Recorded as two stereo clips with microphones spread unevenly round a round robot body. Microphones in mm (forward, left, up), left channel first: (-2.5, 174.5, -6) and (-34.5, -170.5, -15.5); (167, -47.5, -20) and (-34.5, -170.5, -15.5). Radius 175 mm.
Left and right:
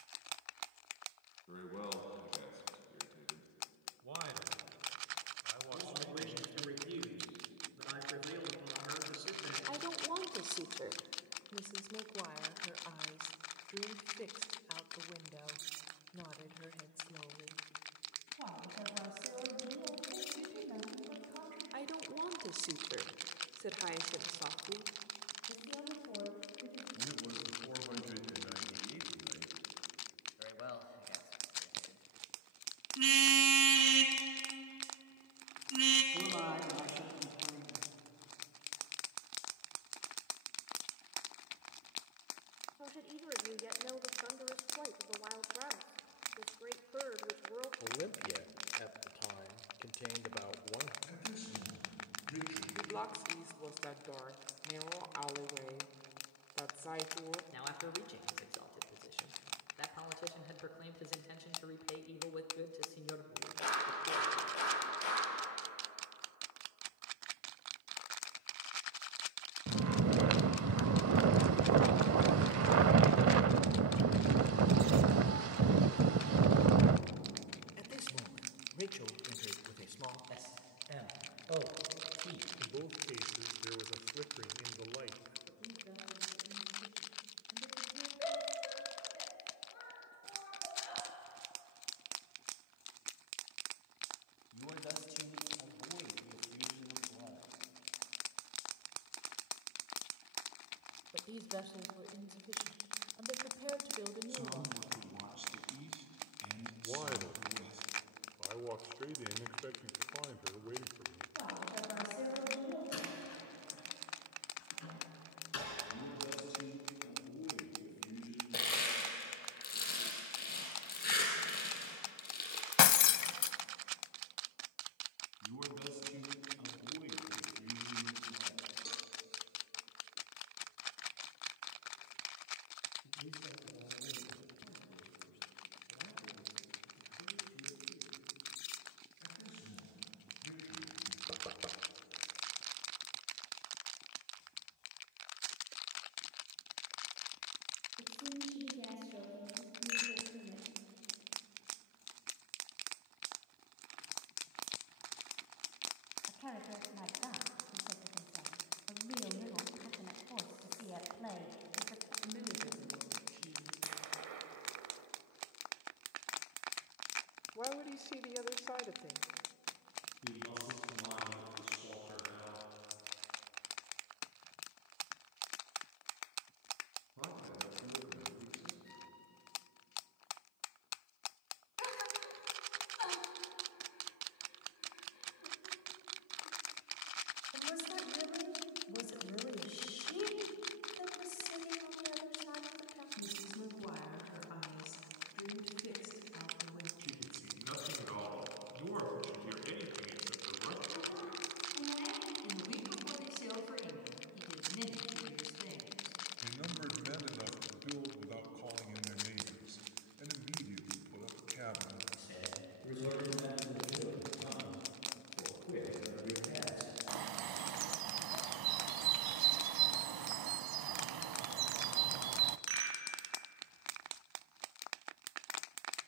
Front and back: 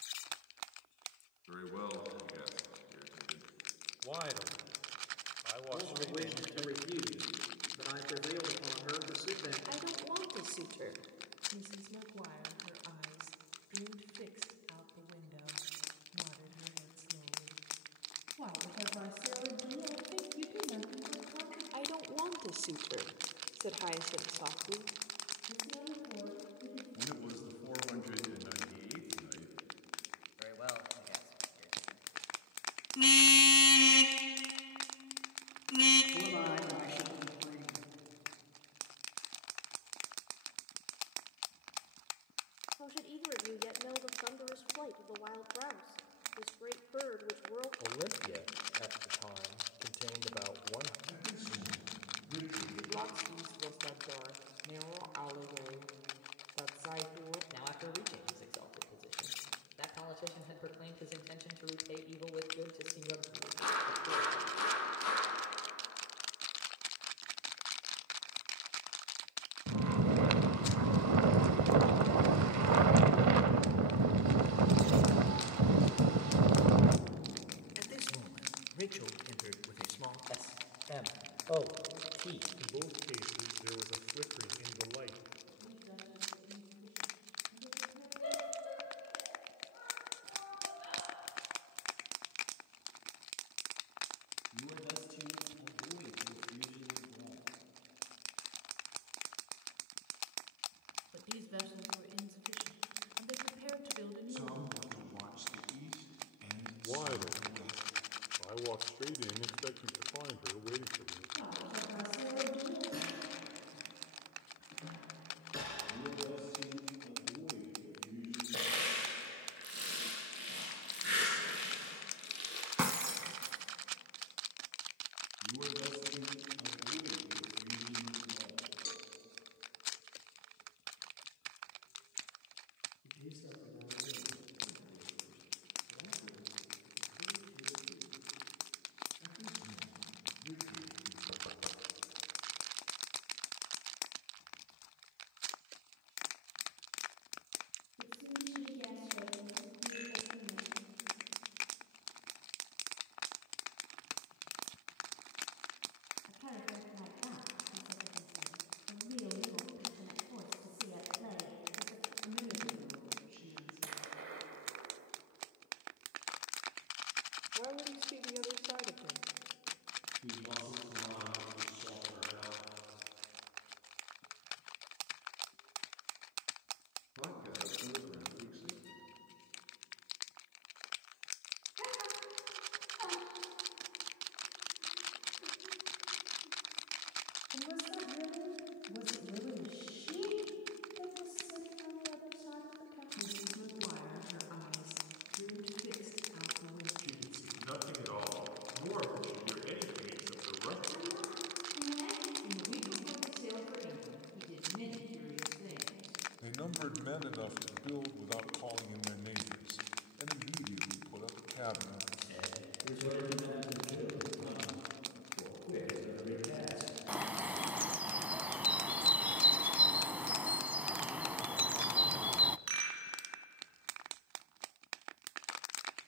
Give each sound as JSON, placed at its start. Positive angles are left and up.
{"t": 1.5, "sound": "a man speaking", "azimuth_deg": 15, "distance_m": 4.0}
{"t": 4.0, "sound": "a man speaking", "azimuth_deg": -65, "distance_m": 2.0}
{"t": 5.7, "sound": "a man speaking", "azimuth_deg": -45, "distance_m": 3.5}
{"t": 9.7, "sound": "a woman speaking", "azimuth_deg": -160, "distance_m": 1.2}
{"t": 11.5, "sound": "a woman speaking", "azimuth_deg": 170, "distance_m": 1.2}
{"t": 18.4, "sound": "a woman speaking", "azimuth_deg": -90, "distance_m": 3.0}
{"t": 21.7, "sound": "a woman speaking", "azimuth_deg": -115, "distance_m": 0.9}
{"t": 25.5, "sound": "a woman speaking", "azimuth_deg": 105, "distance_m": 3.0}
{"t": 26.9, "sound": "a man speaking", "azimuth_deg": 35, "distance_m": 2.5}
{"t": 30.4, "sound": "a man speaking", "azimuth_deg": 35, "distance_m": 1.8}
{"t": 33.0, "sound": "a car horn", "azimuth_deg": -40, "distance_m": 2.5}
{"t": 36.1, "sound": "a man speaking", "azimuth_deg": -10, "distance_m": 3.5}
{"t": 42.8, "sound": "a woman speaking", "azimuth_deg": -15, "distance_m": 0.9}
{"t": 47.8, "sound": "a man speaking", "azimuth_deg": 75, "distance_m": 0.9}
{"t": 51.1, "sound": "a man speaking", "azimuth_deg": 130, "distance_m": 7.5}
{"t": 52.8, "sound": "a woman speaking", "azimuth_deg": 160, "distance_m": 1.2}
{"t": 57.5, "sound": "a man speaking", "azimuth_deg": 65, "distance_m": 1.3}
{"t": 63.6, "sound": "a clap", "azimuth_deg": 70, "distance_m": 8.5}
{"t": 69.7, "sound": "snoring", "azimuth_deg": -150, "distance_m": 0.5}
{"t": 77.8, "sound": "a man speaking", "azimuth_deg": 25, "distance_m": 1.4}
{"t": 80.3, "sound": "a man speaking", "azimuth_deg": -45, "distance_m": 1.8}
{"t": 82.6, "sound": "a man speaking", "azimuth_deg": -135, "distance_m": 1.3}
{"t": 85.5, "sound": "a woman speaking", "azimuth_deg": -175, "distance_m": 5.0}
{"t": 88.2, "sound": "a shout", "azimuth_deg": 85, "distance_m": 8.5}
{"t": 94.5, "sound": "a man speaking", "azimuth_deg": 85, "distance_m": 2.5}
{"t": 101.1, "sound": "a woman speaking", "azimuth_deg": -170, "distance_m": 1.4}
{"t": 104.3, "sound": "a man speaking", "azimuth_deg": -170, "distance_m": 3.0}
{"t": 106.8, "sound": "a man speaking", "azimuth_deg": -20, "distance_m": 0.8}
{"t": 111.3, "sound": "a woman speaking", "azimuth_deg": 85, "distance_m": 8.0}
{"t": 112.9, "sound": "a door slam", "azimuth_deg": 130, "distance_m": 4.5}
{"t": 115.9, "sound": "a man speaking", "azimuth_deg": 130, "distance_m": 6.5}
{"t": 118.5, "sound": "crushing", "azimuth_deg": 150, "distance_m": 4.5}
{"t": 122.7, "sound": "breaking glass", "azimuth_deg": 130, "distance_m": 0.7}
{"t": 125.4, "sound": "a man speaking", "azimuth_deg": -130, "distance_m": 3.5}
{"t": 128.8, "sound": "a cowbell", "azimuth_deg": 5, "distance_m": 1.5}
{"t": 133.0, "sound": "a man speaking", "azimuth_deg": 50, "distance_m": 8.0}
{"t": 139.2, "sound": "a man speaking", "azimuth_deg": 110, "distance_m": 6.0}
{"t": 141.3, "sound": "knocking", "azimuth_deg": -175, "distance_m": 1.3}
{"t": 148.0, "sound": "a woman speaking", "azimuth_deg": -175, "distance_m": 6.5}
{"t": 149.9, "sound": "a rattle", "azimuth_deg": 100, "distance_m": 0.7}
{"t": 156.3, "sound": "a woman speaking", "azimuth_deg": 170, "distance_m": 2.5}
{"t": 162.2, "sound": "a woman speaking", "azimuth_deg": -160, "distance_m": 7.0}
{"t": 163.8, "sound": "a gunshot", "azimuth_deg": -130, "distance_m": 1.3}
{"t": 167.6, "sound": "a woman speaking", "azimuth_deg": 160, "distance_m": 0.8}
{"t": 170.2, "sound": "a man speaking", "azimuth_deg": 145, "distance_m": 5.0}
{"t": 177.2, "sound": "a man speaking", "azimuth_deg": -130, "distance_m": 7.0}
{"t": 178.8, "sound": "a violin", "azimuth_deg": 30, "distance_m": 6.0}
{"t": 181.8, "sound": "a gasp", "azimuth_deg": 130, "distance_m": 2.0}
{"t": 187.5, "sound": "a woman speaking", "azimuth_deg": 105, "distance_m": 2.0}
{"t": 193.2, "sound": "a woman speaking", "azimuth_deg": 65, "distance_m": 5.5}
{"t": 197.0, "sound": "a man speaking", "azimuth_deg": -150, "distance_m": 4.5}
{"t": 200.9, "sound": "a woman speaking", "azimuth_deg": 120, "distance_m": 9.5}
{"t": 202.4, "sound": "a woman speaking", "azimuth_deg": 135, "distance_m": 4.5}
{"t": 206.4, "sound": "a man speaking", "azimuth_deg": -35, "distance_m": 2.0}
{"t": 212.1, "sound": "a man speaking", "azimuth_deg": 50, "distance_m": 8.0}
{"t": 217.1, "sound": "a bird", "azimuth_deg": -65, "distance_m": 0.6}
{"t": 222.7, "sound": "a rattle", "azimuth_deg": -145, "distance_m": 2.5}